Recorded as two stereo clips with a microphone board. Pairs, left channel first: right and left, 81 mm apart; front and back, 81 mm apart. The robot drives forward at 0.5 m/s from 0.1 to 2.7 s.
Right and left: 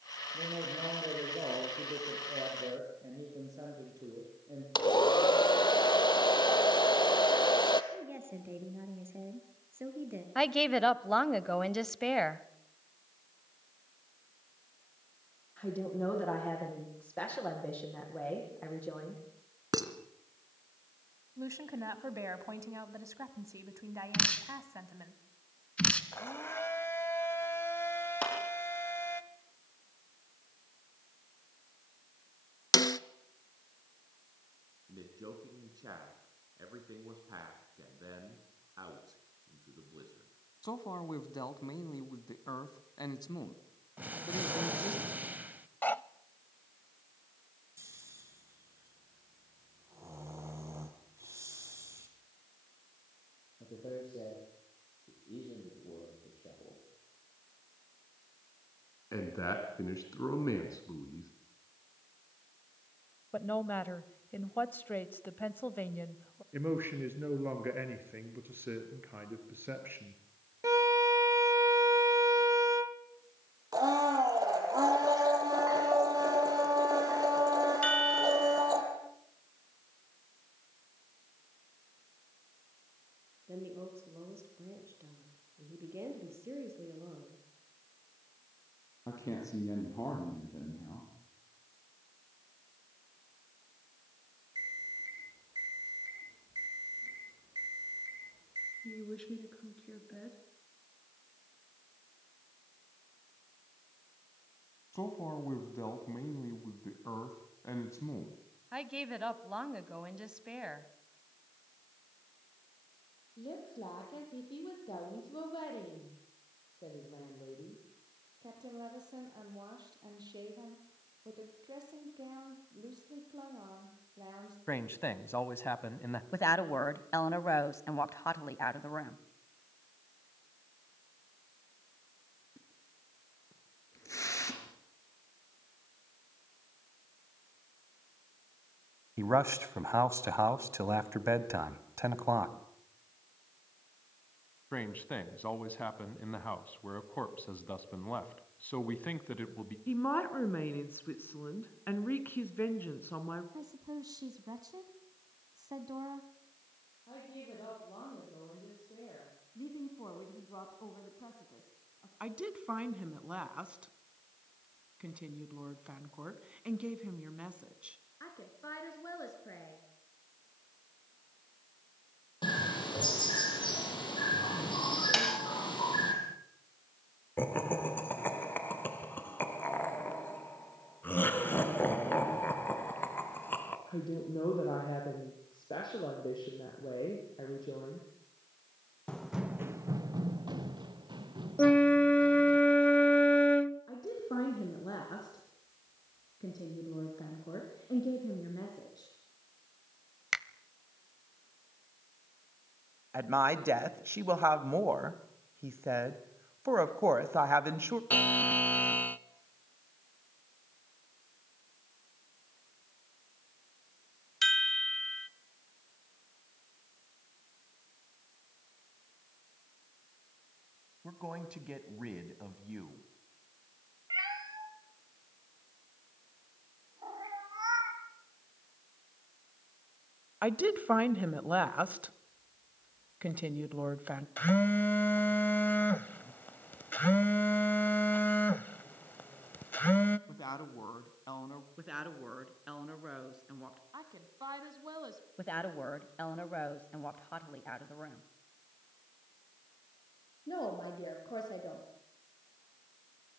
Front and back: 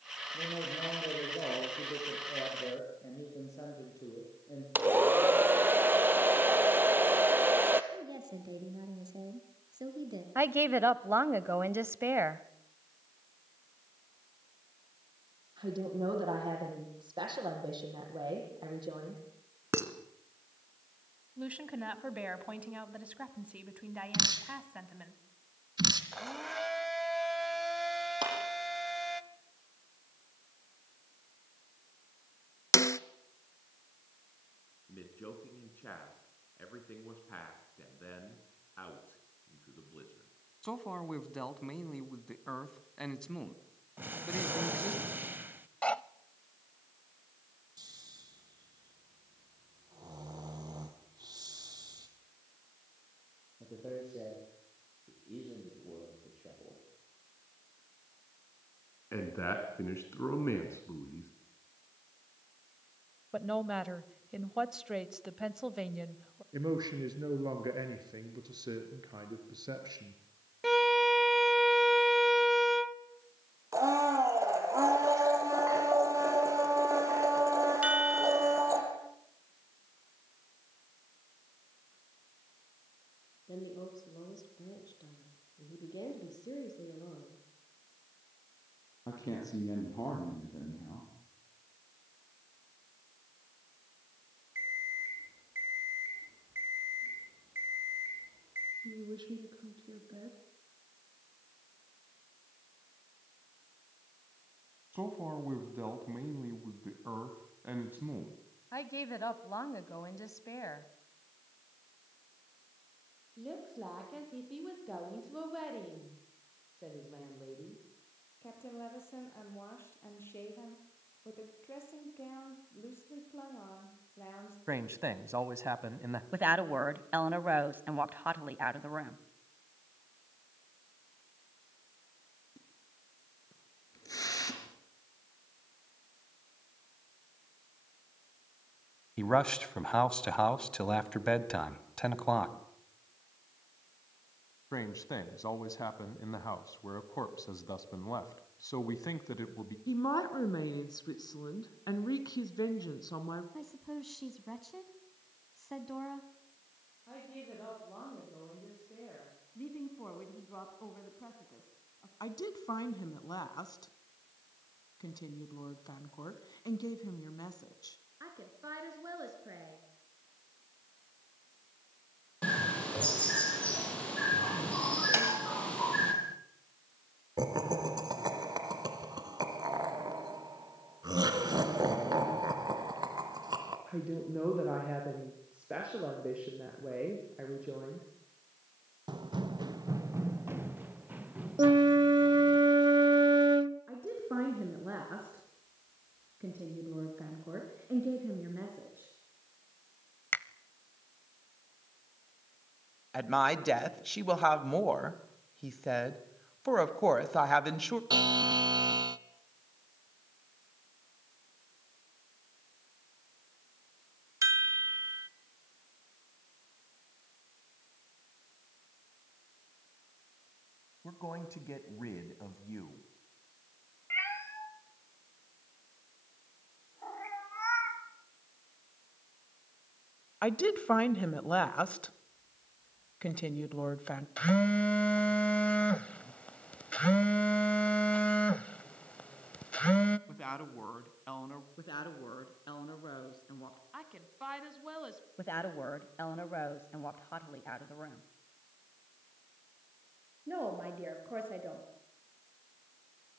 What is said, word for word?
When I've known the result, he doesn't add dirt and even sanded to it. And Oh, yes, said Davy, nodding his head. So he did. I gave it up long ago in despair. I don't know that I have any special ambition that way, I rejoined. Lucian could not forbear pointing out the discrepancy between Diana's past sentiments. Mid joking and chaff, everything was packed and then out into the blizzard. So far we've dealt mainly with the Earth and its moon. But in the the third said, it isn't worth the trouble. And that finished the romance, Louise. But no matter in what straits the Pennsylvanian... Emotion is no longer anything but a certain kind of perception. Then the oak's lowest branch died, and he began to be seriously alarmed. I can't see any harm in it anyhow. Do you wish me to come to your bed? So far we've dealt mainly with the Earth and its moon. I gave it up long ago in despair. Looks like as if he was going to a wedding, said his landlady. Captain Levison, unwashed, unshaven, with a dressing gown loosely flung on, lounged... Strange things always happen in the... Without a word, Eleanor rose and walked haughtily out of the room. He rushed from house to house till after bedtime, ten o'clock. Strange things always happen in the house where a corpse has thus been left, so we think that it will be... He might remain in Switzerland and wreak his vengeance on my... I suppose she's wretched, said Dora. I gave it up long ago in despair. Leaping forward, he dropped over the precipice. I did find him at last, continued Lord Fancourt, and gave him your message. I can fight as well as pray. I don't know that I have any special ambition that way, I rejoined. I did find him at last, continued Lord Fancourt, and gave him your message. At my death she will have more, he said, for of course I have ensured... We're going to get rid of you. I did find him at last, continued Lord Fan... Without a word, Eleanor... Without a word, Eleanor rose and walked... I can fight as well as... Without a word, Eleanor rose and walked haughtily out of the room. No, my dear, of course I don't.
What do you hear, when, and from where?
0.3 s a man speaking: 40° left, 8 m; by 4.7 s 45° left, 7 m
4.8 s a hair dryer: 115° right, 1.4 m
7.9 s a woman speaking: 150° left, 4 m
10.3 s a woman speaking: 175° right, 1.0 m
15.6 s a woman speaking: 160° right, 8.5 m
19.7 s dishes clattering: 125° left, 2 m
21.4 s a woman speaking: 115° left, 2 m
24.1 s dripping: 165° right, 1.8 m
26.1 s a blender: 90° right, 1.5 m
28.2 s a clap: 160° right, 8.5 m
32.7 s a snare drum: 50° right, 0.7 m
34.9 s a man speaking: 60° left, 3.5 m
40.6 s a man speaking: 80° right, 1.7 m
44.0 s an explosion: 135° left, 0.9 m
45.8 s cutlery clinking: 55° right, 0.6 m
47.8 s snoring: 145° left, 3.5 m
53.6 s a man speaking: 95° right, 7.5 m
59.1 s a man speaking: 50° right, 3 m
63.3 s a woman speaking: 110° right, 1.2 m
66.5 s a man speaking: 150° left, 4 m
70.6 s a violin: 90° left, 0.9 m
73.7 s a blender: 130° left, 4.5 m
77.8 s a chime: 140° right, 1.5 m
83.5 s a woman speaking: 35° left, 5.5 m
89.1 s a man speaking: 40° right, 6.5 m
94.5 s an alarm clock: 120° left, 5 m
98.8 s a woman speaking: 170° right, 4.5 m
104.9 s a man speaking: 125° right, 2.5 m
108.7 s a woman speaking: 15° left, 1.7 m
113.4 s a woman speaking: 95° right, 9 m
118.4 s a woman speaking: 60° left, 6.5 m
124.7 s a man speaking: 140° right, 1.5 m
126.3 s a woman speaking: 125° right, 1.2 m
132.6 s a splash: 40° right, 3.5 m
139.2 s a man speaking: 75° left, 1.4 m
144.7 s a man speaking: 25° right, 1.7 m
149.9 s a woman speaking: 25° right, 3 m
153.5 s a woman speaking: 85° left, 1.7 m
157.1 s a woman speaking: 75° right, 9.5 m
159.6 s a woman speaking: 65° right, 2.5 m
162.2 s a woman speaking: 20° left, 2 m
168.2 s a woman speaking: 140° right, 3.5 m
172.4 s a bird: 75° right, 6.5 m
175.1 s a snare drum: 175° right, 1.6 m
177.4 s laughter: 155° right, 3 m
183.9 s a woman speaking: 105° right, 4.5 m
189.1 s running footsteps: 165° right, 0.6 m; by 192.6 s 105° left, 3 m
191.6 s a flute: 165° right, 0.5 m
193.9 s a woman speaking: 120° right, 4 m
200.3 s a finger snap: 15° left, 0.8 m
203.1 s a woman speaking: 85° left, 1.5 m
208.1 s a buzzer: 155° right, 0.6 m
214.4 s a chime: 175° right, 0.7 m
221.0 s a man speaking: 20° left, 1.8 m
224.1 s a cat meowing: 60° left, 2 m
230.4 s a woman speaking: 55° left, 1.0 m
234.4 s a phone buzzing: 55° right, 0.8 m
240.3 s a woman speaking: 75° right, 2 m
241.8 s a woman speaking: 10° left, 2.5 m
243.9 s a woman speaking: 100° left, 2 m
245.4 s a woman speaking: 35° right, 1.1 m
250.5 s a woman speaking: 115° right, 6.5 m